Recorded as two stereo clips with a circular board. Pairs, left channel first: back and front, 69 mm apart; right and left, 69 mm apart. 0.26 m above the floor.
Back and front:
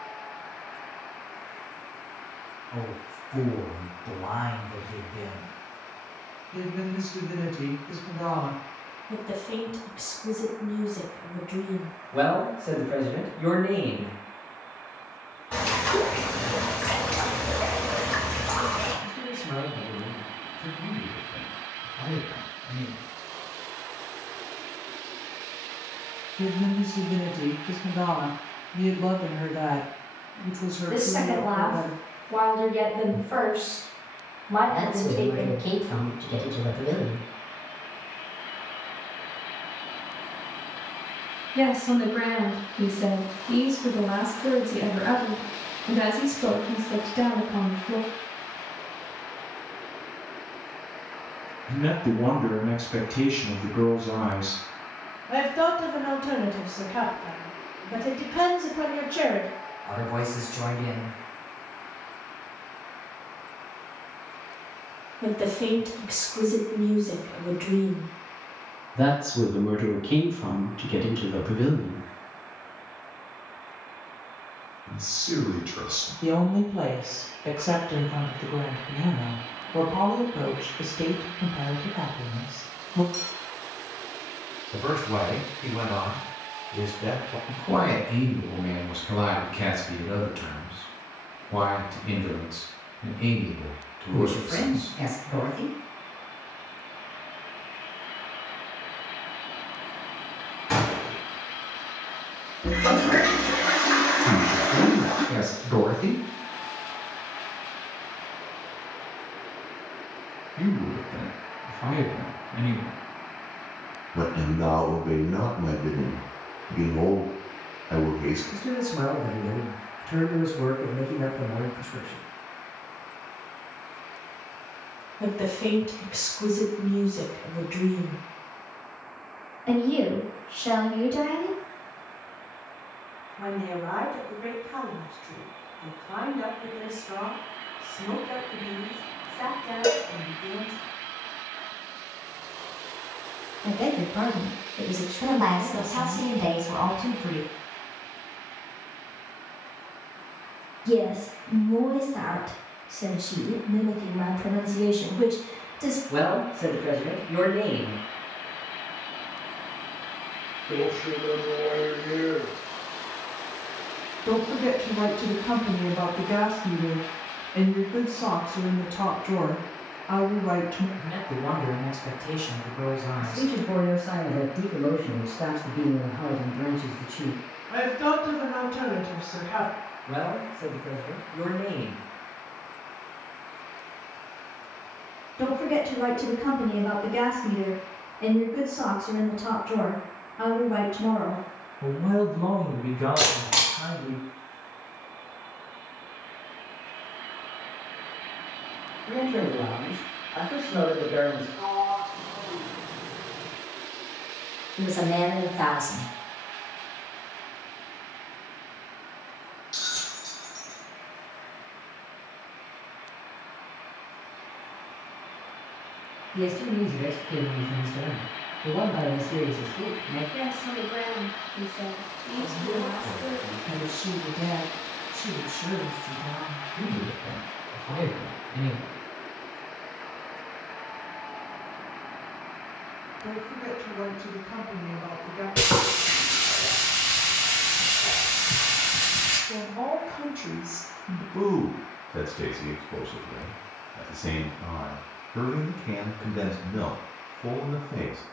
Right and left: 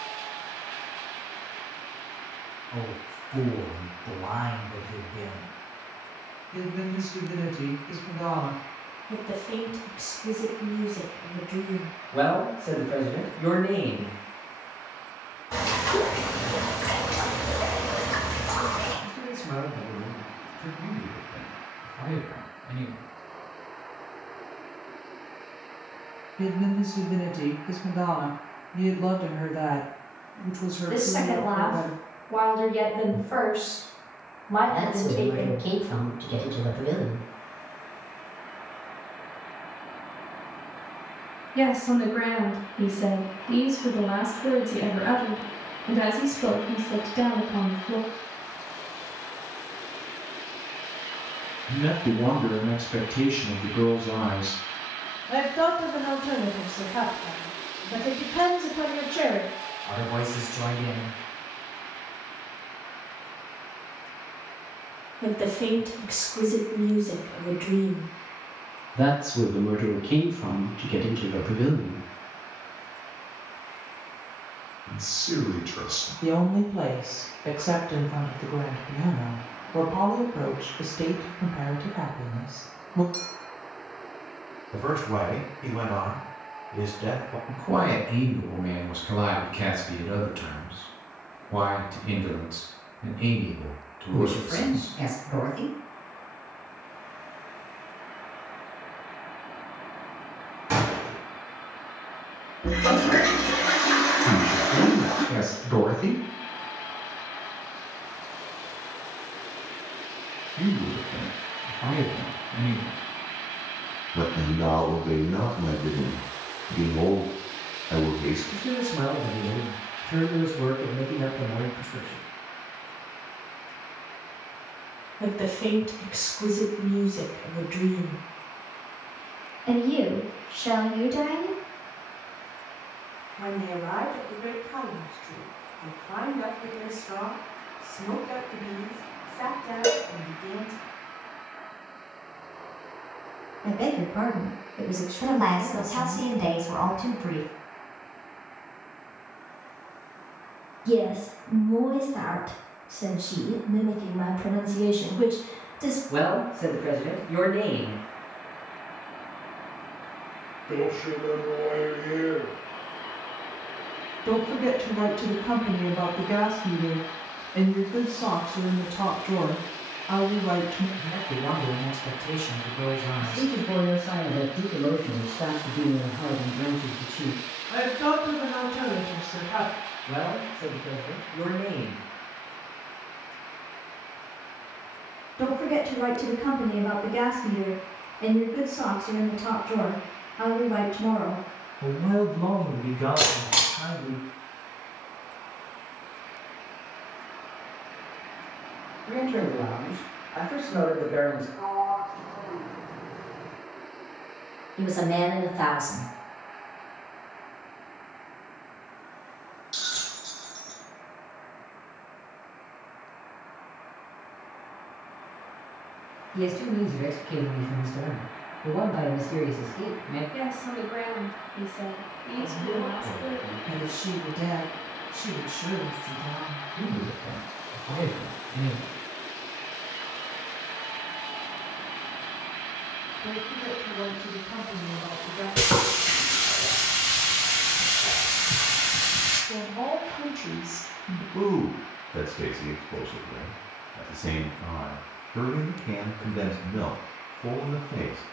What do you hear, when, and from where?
2.7 s a man speaking: 140° left, 1.6 m
6.5 s a woman speaking: 100° right, 1.6 m
9.1 s a woman speaking: 125° right, 1.6 m
12.1 s a man speaking: 40° right, 1.0 m
15.5 s a bird: 110° right, 1.1 m
19.0 s a man speaking: 125° right, 1.6 m
20.8 s a man speaking: 125° left, 1.7 m
26.4 s a woman speaking: 135° right, 1.3 m
30.9 s a woman speaking: 35° right, 1.3 m
34.7 s a woman speaking: 135° left, 1.4 m
41.5 s a woman speaking: 80° right, 1.7 m
51.7 s a man speaking: 60° left, 1.6 m
55.3 s a woman speaking: 145° right, 1.3 m
59.9 s a man speaking: 125° right, 1.8 m
65.2 s a woman speaking: 65° right, 1.5 m
69.0 s a woman speaking: 135° left, 1.3 m
74.9 s a man speaking: 30° left, 0.9 m
76.2 s a woman speaking: 135° right, 1.2 m
83.1 s a clink: 100° right, 0.5 m
84.7 s a man speaking: 65° left, 1.0 m
87.5 s a man speaking: 110° left, 0.9 m
94.1 s a man speaking: 155° right, 1.7 m
100.7 s a gunshot: 110° left, 1.1 m
102.6 s a toilet flushing: 125° right, 0.8 m
104.2 s a man speaking: 155° right, 1.7 m
110.6 s a man speaking: 165° right, 1.5 m
114.1 s a man speaking: 160° right, 1.0 m
118.5 s a man speaking: 95° right, 1.5 m
125.2 s a woman speaking: 150° right, 2.0 m
129.7 s a woman speaking: 160° left, 1.0 m
133.4 s a woman speaking: 130° right, 1.8 m
139.8 s a cowbell: 145° right, 0.6 m
143.6 s a woman speaking: 115° right, 1.0 m
145.2 s a woman speaking: 25° left, 1.1 m
150.8 s a woman speaking: 70° left, 1.3 m
156.1 s a man speaking: 10° right, 1.6 m
160.7 s a man speaking: 140° left, 1.1 m
164.2 s a woman speaking: 155° right, 1.0 m
171.0 s a man speaking: 130° right, 1.7 m
173.2 s a man speaking: 105° right, 1.1 m
177.7 s a woman speaking: 120° right, 1.9 m
180.1 s a man speaking: 110° right, 1.7 m
185.4 s a woman speaking: 120° right, 1.2 m
191.8 s a man speaking: 20° left, 1.2 m
193.2 s a camera shutter: 60° left, 0.7 m
199.1 s a man speaking: 55° left, 1.0 m
201.6 s a sliding door: 55° left, 1.6 m
204.8 s a woman speaking: 135° right, 1.3 m
209.7 s a bell: straight behind, 0.7 m
216.3 s a man speaking: 170° left, 1.6 m
220.3 s a woman speaking: 135° right, 0.9 m
222.4 s a man speaking: 20° right, 1.2 m
223.7 s a woman speaking: 25° left, 1.1 m
226.7 s a man speaking: 100° right, 1.4 m
233.2 s a woman speaking: 155° right, 1.8 m
235.6 s frying: 145° right, 1.0 m
239.5 s a woman speaking: 15° right, 1.0 m
241.3 s a man speaking: 105° left, 1.5 m